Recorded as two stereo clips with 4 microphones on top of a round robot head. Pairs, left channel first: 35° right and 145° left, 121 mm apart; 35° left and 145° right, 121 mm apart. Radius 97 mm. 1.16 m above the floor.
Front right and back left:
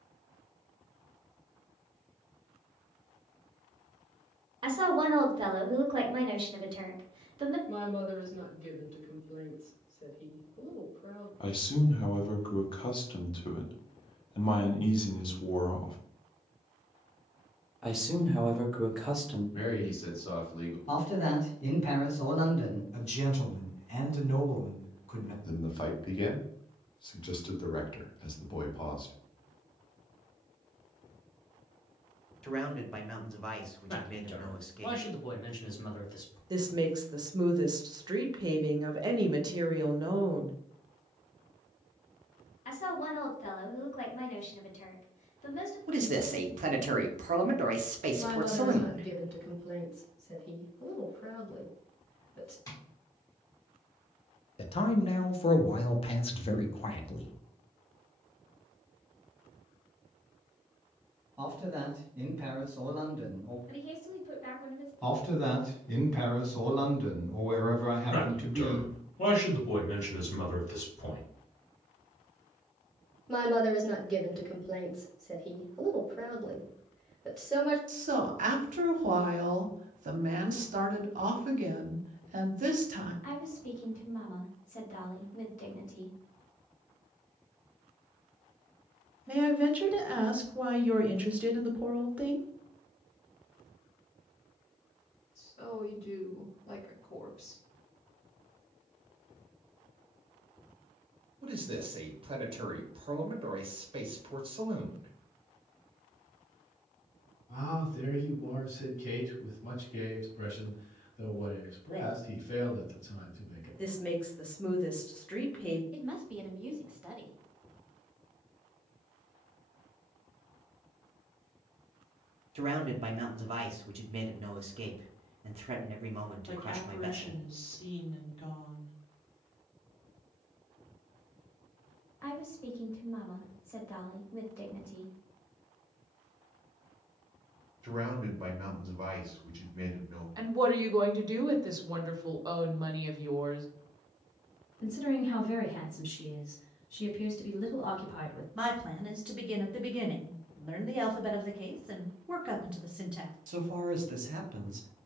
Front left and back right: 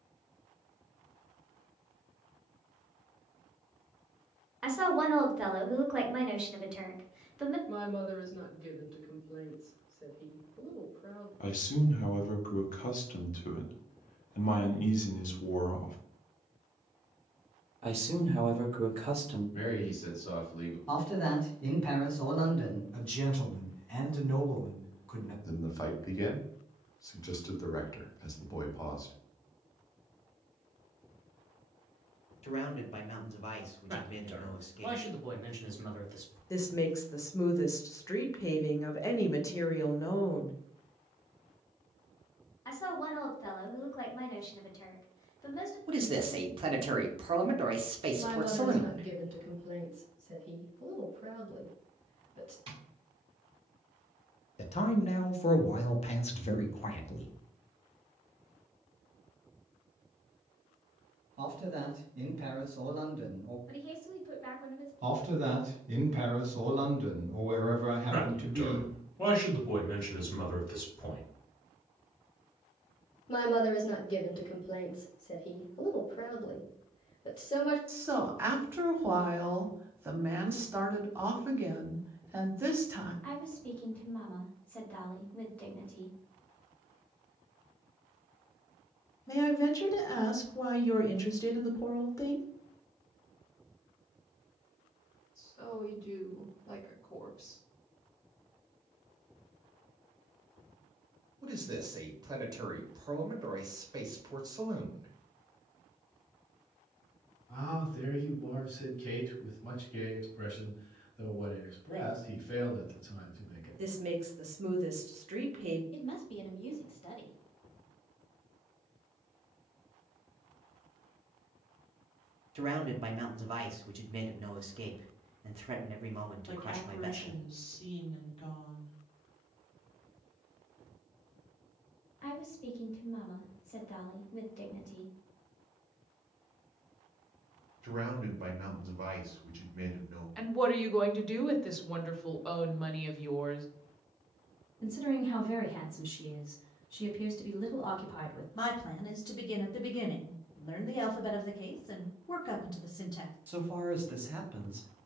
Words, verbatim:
I saw one old fellow who looked like my notion of a Turk. But m- My mother is not given to complaints, said he, a little proudly. I soon, however, grew accustomed to it, and my uneasiness wore off. I soon, however, grew accustomed. Mary, he said softly. After that, in Paris or London, a gentleman and a nobleman could not. Then the fight began, suggested the rector, as the boy paused. Surrounded by mountains of ice which right, admitted darn. no escape. Why should the boy mention his mother at this point? This makes the smoothest street paving of any material known. I saw one old fellow who looked like my notion of a Turk. But most of What is this, a planetary parliament or a spaceport My mother saloon? is not given to complaints, said he, a little proudly. But the time now for a while passed very quietly. After that, in Paris or London, or but he hastily put back one of his. After that, in Paris or London, or wherever I happened to be. Why should the boy mention his mother at this point? My mother is not given to complaints, said he, a little proudly. But so much. So after a while, the man started off again, and this time. I was speaking to Mama, said Dolly, with dignity. May I venture to ask why you're interested in the poor old thing? So you do, like a corpse. What is this, a planetary parliament or a spaceport saloon? Ah, there you are, said Kate, with much gay expression, though what it expressed he failed at the time to make it. This makes the smoothest street paved. It must be an amusing study. Surrounded by mountains of ice which admitted no escape, and threatened every moment to like crush my vessel. Seen and gone. I was speaking to Mama, said Dolly, with dignity. Surrounded by mountains of ice which admitted no. And what are you going to do with this wonderful own money of yours? Considering how very handsome she is, she appears to be little occupied with. My plan is to begin at the beginning, learn the alphabet of the case, and work up into the syntax. So far as this happens,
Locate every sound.
4.6 s a woman speaking: 135° left, 0.7 m
7.7 s a woman speaking: 55° right, 1.1 m
11.4 s a man speaking: 15° left, 0.5 m
17.8 s a man speaking: 125° right, 0.9 m
19.5 s a man speaking: 10° left, 0.8 m
20.9 s a man speaking: 45° right, 1.3 m
22.9 s a man speaking: 45° right, 1.4 m
25.4 s a man speaking: 15° right, 0.7 m
32.4 s a man speaking: 50° left, 0.7 m
33.9 s a man speaking: 85° right, 0.8 m
36.5 s a woman speaking: 95° left, 0.5 m
42.6 s a woman speaking: 30° right, 0.9 m
45.9 s a man speaking: 165° left, 0.5 m
48.2 s a woman speaking: 110° right, 1.3 m
52.7 s tapping: 100° right, 0.9 m
54.6 s a man speaking: 5° left, 0.5 m
61.4 s a man speaking: 135° right, 0.9 m
63.7 s a woman speaking: 25° right, 1.3 m
65.0 s a man speaking: 120° right, 1.1 m
68.1 s a man speaking: 35° right, 1.3 m
73.3 s a woman speaking: 55° left, 0.7 m
77.9 s a woman speaking: 140° left, 0.7 m
83.2 s a woman speaking: 45° right, 1.1 m
89.3 s a woman speaking: 75° left, 0.6 m
95.3 s a woman speaking: 20° right, 0.8 m
101.4 s a man speaking: 170° left, 0.9 m
107.5 s a man speaking: 35° right, 1.4 m
113.8 s a woman speaking: 115° right, 0.7 m
115.9 s a woman speaking: 65° left, 0.7 m
122.5 s a man speaking: straight behind, 0.5 m
126.5 s a woman speaking: straight ahead, 0.9 m
132.2 s a woman speaking: 35° left, 1.0 m
137.8 s a man speaking: 155° right, 0.6 m
140.4 s a woman speaking: 120° left, 0.6 m
144.8 s a woman speaking: 30° right, 1.4 m
148.6 s a woman speaking: 70° left, 0.5 m
153.5 s a man speaking: 140° left, 0.6 m